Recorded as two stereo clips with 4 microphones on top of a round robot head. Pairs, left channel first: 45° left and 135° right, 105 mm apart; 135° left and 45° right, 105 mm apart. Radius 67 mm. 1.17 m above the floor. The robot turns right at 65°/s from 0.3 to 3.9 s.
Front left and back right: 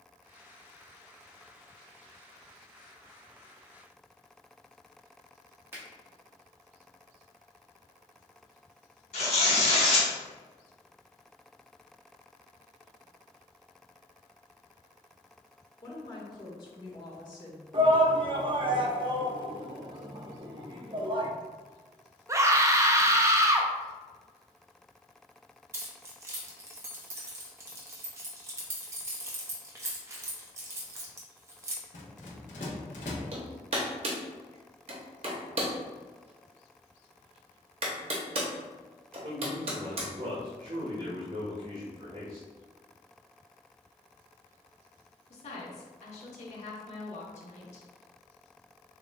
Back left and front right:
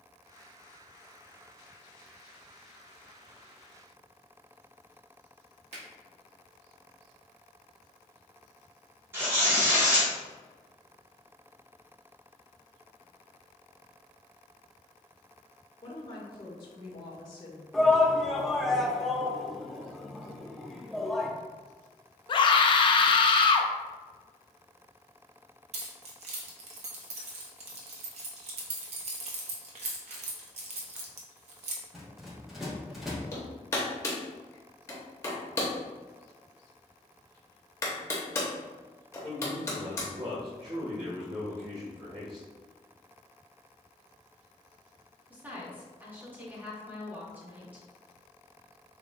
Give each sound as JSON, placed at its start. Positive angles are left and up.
{"t": 5.7, "sound": "a finger snap", "azimuth_deg": -65, "distance_m": 1.9}
{"t": 9.1, "sound": "tearing paper", "azimuth_deg": 25, "distance_m": 1.8}
{"t": 15.8, "sound": "a woman speaking", "azimuth_deg": 90, "distance_m": 1.8}
{"t": 17.7, "sound": "a shout", "azimuth_deg": -135, "distance_m": 0.8}
{"t": 22.3, "sound": "a scream", "azimuth_deg": 165, "distance_m": 0.7}
{"t": 25.7, "sound": "keys jangling", "azimuth_deg": -70, "distance_m": 0.8}
{"t": 31.9, "sound": "a rattle", "azimuth_deg": 40, "distance_m": 1.3}
{"t": 33.3, "sound": "hammering", "azimuth_deg": -160, "distance_m": 0.8}
{"t": 39.2, "sound": "a man speaking", "azimuth_deg": -90, "distance_m": 1.9}
{"t": 45.3, "sound": "a woman speaking", "azimuth_deg": 30, "distance_m": 1.6}